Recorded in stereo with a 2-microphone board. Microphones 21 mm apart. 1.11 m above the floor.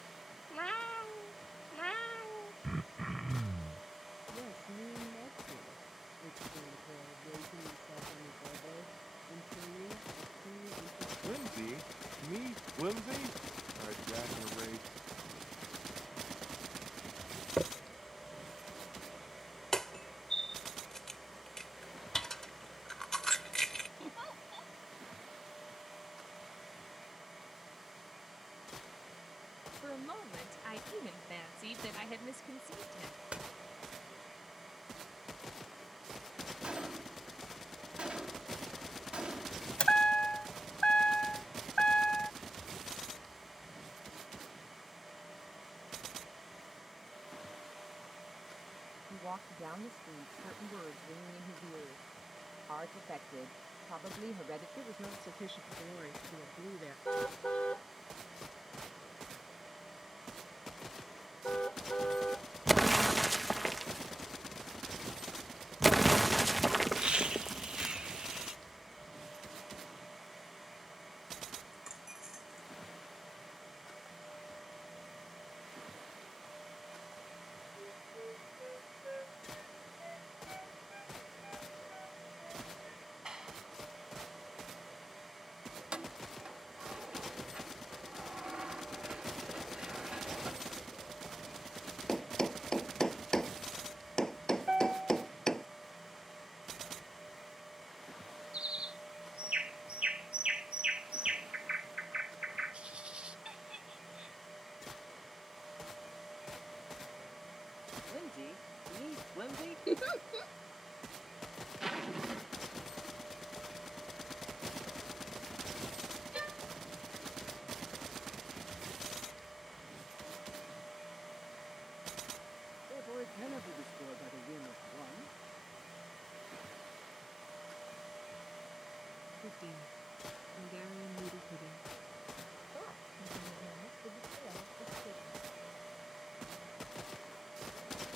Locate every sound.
0.5 s a cat meowing: 80° left; by 2.5 s 45° left (ahead or behind)
2.6 s throat clearing: 5° left (ahead or behind)
4.3 s a woman speaking: 20° right (ahead or behind)
11.2 s a man speaking: 65° right (ahead or behind)
17.6 s a crack: 25° left (ahead or behind)
24.0 s a giggle: 5° right (ahead or behind)
29.8 s a woman speaking: centre (ahead or behind)
33.3 s a door slam: 85° right
36.6 s a gunshot: 70° right (ahead or behind)
39.8 s a chime: 55° left (ahead or behind)
49.1 s a woman speaking: 75° right (ahead or behind)
54.8 s a woman speaking: 10° left (ahead or behind)
57.0 s a car horn: 70° left (ahead or behind)
62.7 s an explosion: 5° left (ahead or behind)
67.0 s laughter: 60° right (ahead or behind)
71.7 s a dropped coin: 25° right (ahead or behind)
77.8 s a flute: 50° right (ahead or behind)
83.2 s a clap: 40° right (ahead or behind)
85.8 s keys jangling: 70° right (ahead or behind)
92.1 s a thud: 35° left (ahead or behind)
94.7 s a piano: 35° right (ahead or behind)
98.5 s a bird: 85° right
103.5 s a giggle: 60° right (ahead or behind)
108.1 s a man speaking: 45° left (ahead or behind)
109.9 s a giggle: 50° left (ahead or behind)
111.8 s a zipper: 20° right (ahead or behind)
116.3 s a violin: 70° right (ahead or behind)
122.9 s a man speaking: 15° left (ahead or behind)
129.4 s a woman speaking: 55° right (ahead or behind)
132.7 s a woman speaking: 70° left (ahead or behind)